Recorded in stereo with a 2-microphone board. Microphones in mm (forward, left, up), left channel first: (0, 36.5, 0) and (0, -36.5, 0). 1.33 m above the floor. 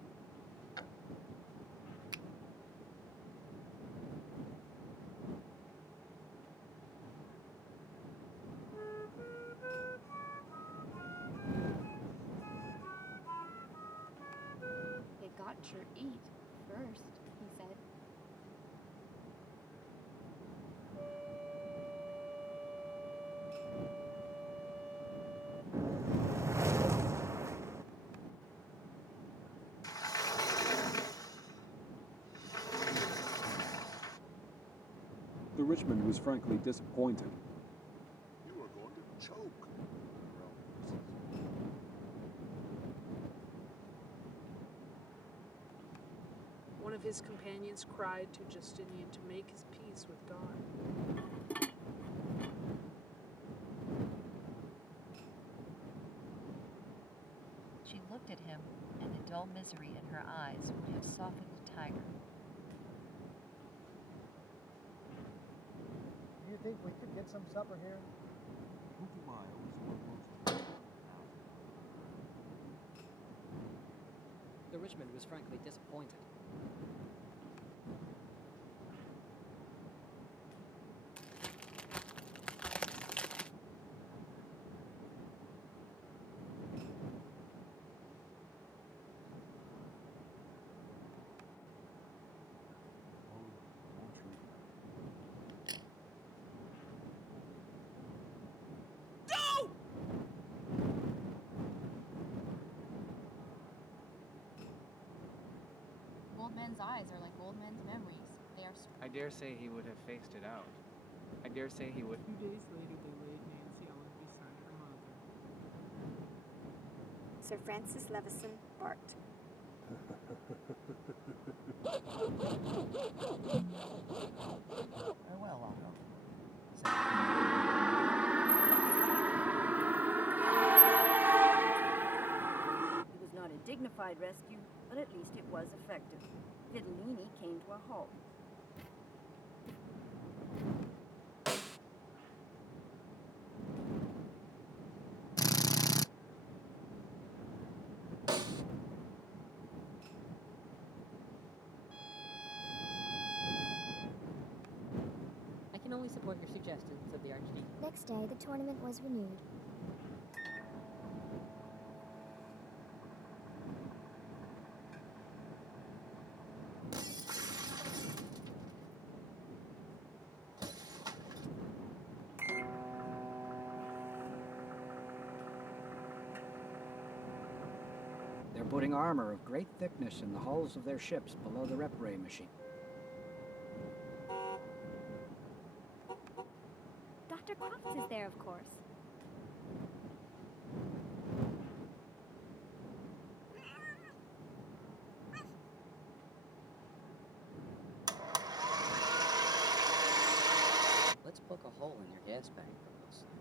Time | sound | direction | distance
0.8 | a drawer | 65° left (ahead or behind) | ?
2.1 | a finger snap | 70° right (ahead or behind) | ?
8.7 | a flute | 40° left (ahead or behind) | ?
15.2 | a woman speaking | 15° right (ahead or behind) | ?
20.9 | a flute | 10° right (ahead or behind) | ?
25.7 | a whoosh | 40° right (ahead or behind) | ?
29.8 | a sliding door | 60° left (ahead or behind) | ?
35.6 | a man speaking | 50° left (ahead or behind) | ?
38.4 | a man speaking | 60° left (ahead or behind) | ?
46.8 | a woman speaking | 5° right (ahead or behind) | ?
51.2 | dishes clattering | 20° left (ahead or behind) | ?
57.9 | a woman speaking | 20° left (ahead or behind) | ?
66.4 | a man speaking | 60° left (ahead or behind) | ?
68.9 | a man speaking | 50° right (ahead or behind) | ?
70.5 | a door slam | 80° left | ?
74.7 | a man speaking | 15° left (ahead or behind) | ?
81.2 | a crack | 15° left (ahead or behind) | ?
93.3 | a man speaking | 25° right (ahead or behind) | ?
95.5 | a crack | 75° right (ahead or behind) | ?
99.3 | a shout | centre (ahead or behind) | ?
106.4 | a woman speaking | 85° left | ?
109.0 | a man speaking | 10° left (ahead or behind) | ?
112.3 | a woman speaking | 30° right (ahead or behind) | ?
117.4 | a woman speaking | 35° right (ahead or behind) | ?
119.8 | laughter | 25° left (ahead or behind) | ?
121.8 | scissors | 10° left (ahead or behind) | ?
125.2 | a man speaking | 80° right | ?
126.8 | a siren | 5° right (ahead or behind) | ?
133.1 | a woman speaking | 25° left (ahead or behind) | ?
138.8 | a thud | centre (ahead or behind) | ?
141.5 | a snare drum | centre (ahead or behind) | ?
145.4 | a drill | 55° left (ahead or behind) | ?
148.3 | a snare drum | 70° right (ahead or behind) | ?
151.9 | a violin | 15° right (ahead or behind) | ?
155.7 | a man speaking | 65° right (ahead or behind) | ?
157.8 | a woman speaking | 50° right (ahead or behind) | ?
160.3 | a microwave | centre (ahead or behind) | ?
166.9 | breaking glass | 65° right (ahead or behind) | ?
172.4 | a microwave | 30° right (ahead or behind) | ?
178.5 | a man speaking | centre (ahead or behind) | ?
182.6 | a flute | 30° left (ahead or behind) | ?
184.3 | a car horn | 85° left | ?
187.3 | a woman speaking | 20° left (ahead or behind) | ?
193.5 | a cat meowing | 5° right (ahead or behind) | ?
198.1 | a blender | 65° right (ahead or behind) | ?
201.2 | a man speaking | 70° right (ahead or behind) | ?